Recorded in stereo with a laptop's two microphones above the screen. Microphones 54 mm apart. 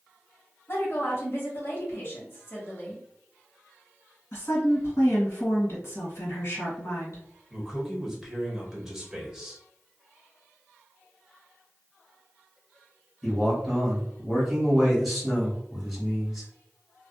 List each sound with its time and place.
0.7 s a woman speaking: 45° left (ahead or behind), 1.3 m
4.3 s a woman speaking: 50° left (ahead or behind), 1.6 m
7.5 s a man speaking: 10° right (ahead or behind), 1.2 m
13.2 s a man speaking: 5° right (ahead or behind), 1.6 m